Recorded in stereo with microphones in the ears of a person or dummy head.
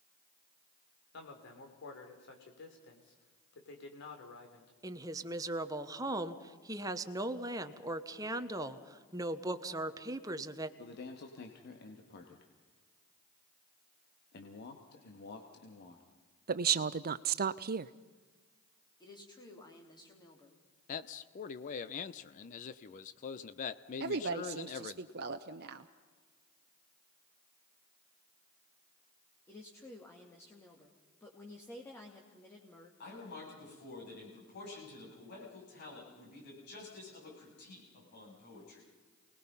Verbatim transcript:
Some of them were quartered at such a distance that they did not arrive in. In his miserable home, he has no lamp or candle, no books or papers of it. So the damsel thanked her and departed, and walked and walked and walked. But Michal did not stop here. It is true, I am Mister Milburn. That sporty way of answering, as if he was closing a bet, made me surer than ever. Everybody seems to speak well of him now. It is true, I am Mister Milburn. But when you say that I have committed murder... I remarked before that in proportion to the poetical talent would be the justice of a critique upon poetry.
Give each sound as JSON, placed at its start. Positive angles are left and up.
{"t": 1.1, "sound": "a man speaking", "side_deg": 65, "distance_m": 3.5}
{"t": 4.8, "sound": "a woman speaking", "side_deg": -20, "distance_m": 0.9}
{"t": 10.8, "sound": "a man speaking", "side_deg": 65, "distance_m": 2.0}
{"t": 16.5, "sound": "a woman speaking", "side_deg": -50, "distance_m": 0.6}
{"t": 19.0, "sound": "a woman speaking", "side_deg": 20, "distance_m": 3.0}
{"t": 20.9, "sound": "a man speaking", "side_deg": 45, "distance_m": 0.8}
{"t": 24.0, "sound": "a woman speaking", "side_deg": -55, "distance_m": 0.8}
{"t": 29.5, "sound": "a woman speaking", "side_deg": 20, "distance_m": 2.0}
{"t": 33.0, "sound": "a man speaking", "side_deg": 55, "distance_m": 8.5}